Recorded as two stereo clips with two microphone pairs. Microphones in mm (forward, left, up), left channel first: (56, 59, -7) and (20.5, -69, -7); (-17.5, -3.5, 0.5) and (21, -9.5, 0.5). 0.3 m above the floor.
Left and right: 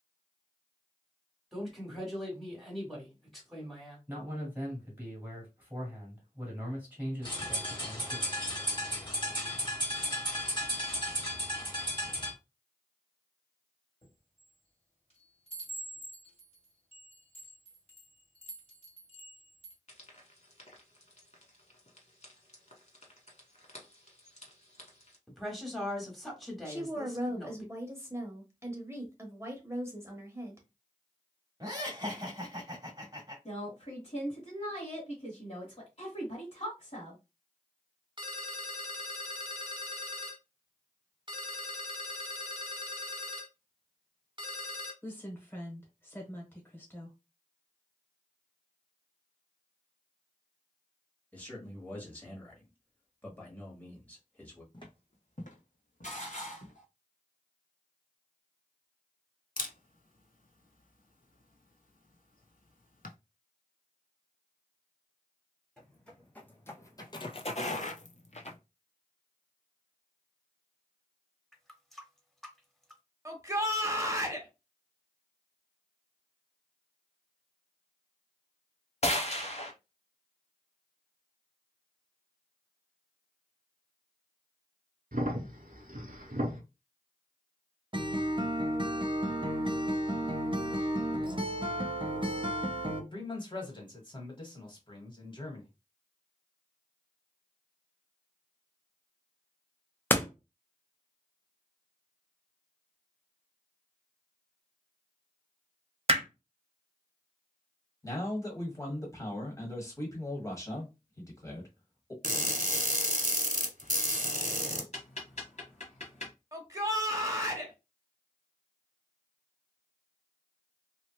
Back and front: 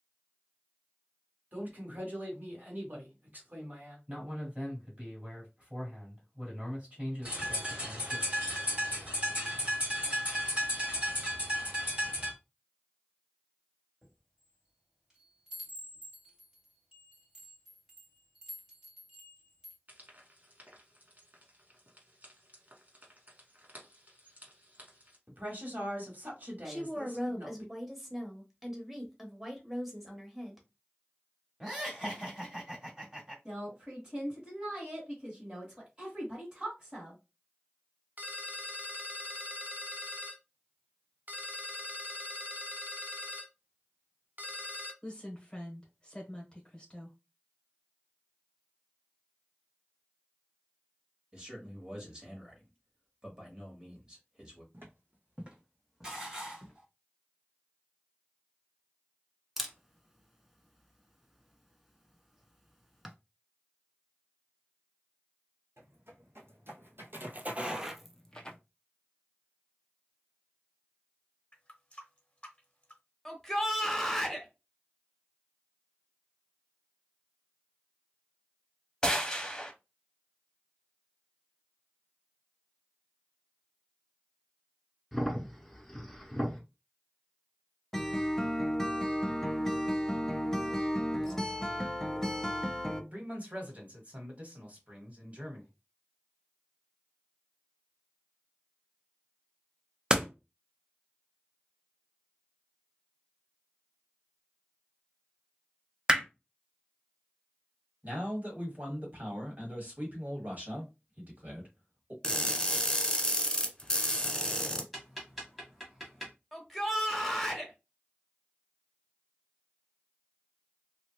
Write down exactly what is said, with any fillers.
Don't congratulate me, anybody, exclaimed my aunt. Not one of them could be aware of beforehand what enormous changes the dark. Precious hours of such a day. She as wore this a robe as be... white as snow, and a wreath of white roses on her head. Don't pretend to deny it, because you know it's what everybody talks of. Listen, friend, said Monte Cristo. It certainly was his handwriting, but by no means his whip. Oh, God! Three months' residence at some medicinal springs in Germany. Now that we've won the power and are sweeping all Russia, he declared. Oh, oh God!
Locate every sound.
1.5 s a man speaking: 15° right, 1.4 m
4.1 s a man speaking: 40° right, 1.8 m
7.2 s a bird: 35° left, 1.6 m
14.0 s a chime: 60° left, 2.0 m
19.9 s frying: 40° left, 1.0 m
25.3 s a woman speaking: 15° right, 1.4 m
26.6 s a woman speaking: 85° right, 0.9 m
31.6 s laughter: 70° right, 1.4 m
33.5 s a woman speaking: 60° left, 1.3 m
38.2 s a ringtone: 50° right, 0.8 m
45.0 s a woman speaking: 130° left, 1.1 m
51.3 s a man speaking: 15° left, 1.3 m
54.7 s footsteps: 15° left, 1.1 m; by 56.8 s 100° left, 1.5 m
56.0 s dishes clattering: 60° left, 1.8 m
59.6 s a camera shutter: 75° left, 0.6 m
65.8 s footsteps: 10° right, 1.3 m; by 68.6 s 110° left, 0.7 m
71.5 s a running tap: 160° left, 0.7 m
73.2 s a shout: 115° right, 0.9 m
79.0 s a gunshot: 100° left, 0.6 m
85.1 s a crack: 100° right, 0.6 m
87.9 s a guitar: 115° right, 0.5 m
93.1 s a man speaking: 35° left, 1.3 m
100.1 s a door slam: 20° left, 0.6 m
106.1 s hammering: 75° right, 0.6 m
108.0 s a man speaking: 15° left, 1.5 m
112.2 s crushing: 115° right, 0.9 m
114.9 s ticking: 80° left, 1.5 m
116.5 s a shout: 110° right, 1.0 m